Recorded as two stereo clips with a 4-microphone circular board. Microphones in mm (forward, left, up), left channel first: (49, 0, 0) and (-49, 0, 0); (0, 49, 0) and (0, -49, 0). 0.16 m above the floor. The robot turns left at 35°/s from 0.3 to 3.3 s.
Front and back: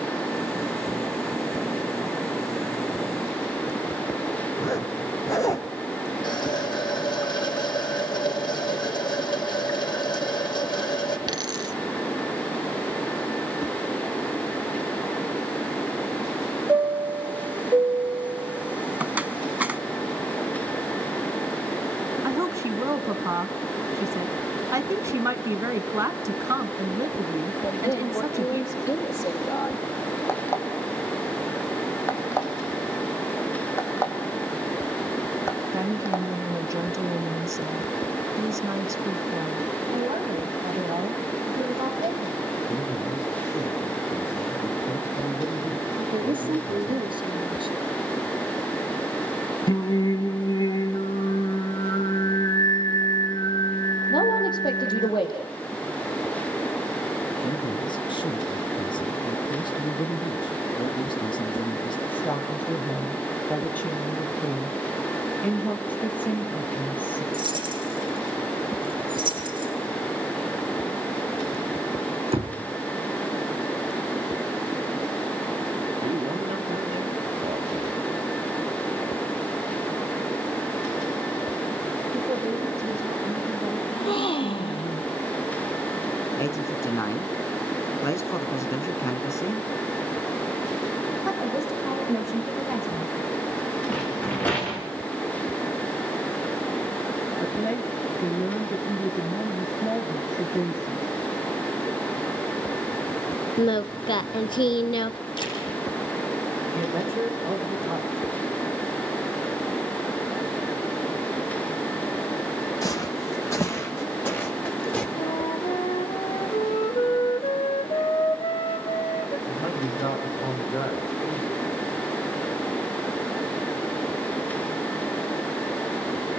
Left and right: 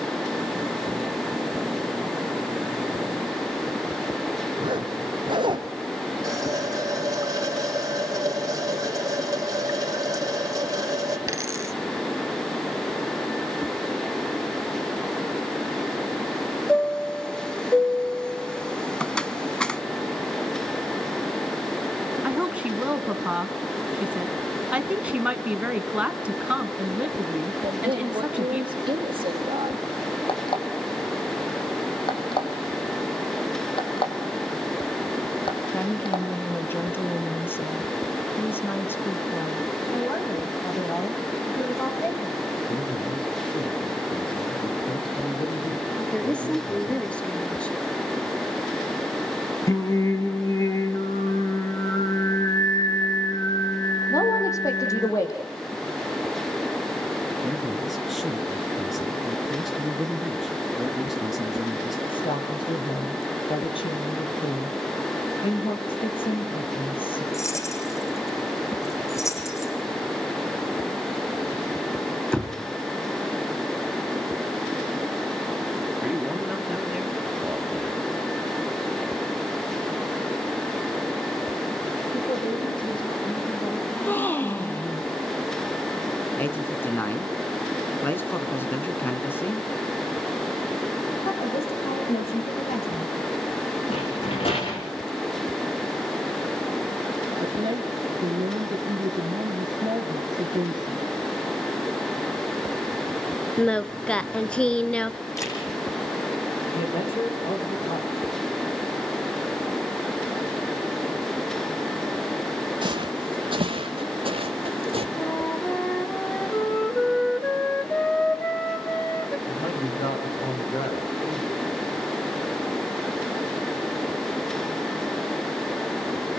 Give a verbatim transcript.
Papa, she said. I think she might be very glad to come and live with you, but and in such a beautiful place, said God. Granny came in and a gentlewoman said, these nights we play. Who are they, Adele? Who is all paper? There is something very strange. No one expected you to wait. Stockings were hung, feather chains were clean, in hooks with some buttons. eighteen fifty-nine, place for the presidential canvassing. Have a list of hired masons for the ransom. A place to learn that he was among the smallest of those. Mocha Antino. Director of the top.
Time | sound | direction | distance
4.6 | a zipper | 55° right | 2.5 m
6.2 | a running tap | 40° right | 5 m
11.3 | a dropped coin | 145° right | 1.1 m
16.7 | a chime | 145° left | 0.5 m
22.2 | a woman speaking | 155° right | 1.3 m
27.6 | a woman speaking | 55° right | 4.5 m
30.3 | an alarm clock | 65° left | 4 m
35.7 | a woman speaking | 145° left | 1.3 m
39.9 | a woman speaking | 150° left | 6.5 m
42.7 | a man speaking | 60° left | 4.5 m
46.0 | a woman speaking | 165° left | 2.5 m
49.7 | singing | 40° left | 1.6 m
54.1 | a man speaking | 35° left | 5.5 m
57.4 | a man speaking | straight ahead | 2 m
62.1 | a woman speaking | 70° left | 5 m
67.3 | keys jangling | 150° left | 6 m
72.3 | a door slam | 170° left | 5.5 m
76.0 | a man speaking | 170° right | 3 m
82.1 | a woman speaking | 120° left | 6.5 m
83.9 | a gasp | 20° left | 0.9 m
86.4 | a man speaking | 35° left | 1.7 m
91.2 | a woman speaking | 95° left | 8 m
93.9 | a rattle | 75° left | 9 m
97.4 | a woman speaking | 60° right | 3 m
103.6 | singing | 15° left | 0.5 m
105.4 | a camera shutter | 35° left | 6.5 m
106.7 | a man speaking | 115° left | 8 m
112.8 | footsteps | 50° right | 3.5 m
115.2 | a flute | 20° left | 2.5 m
119.5 | a man speaking | 55° left | 7.5 m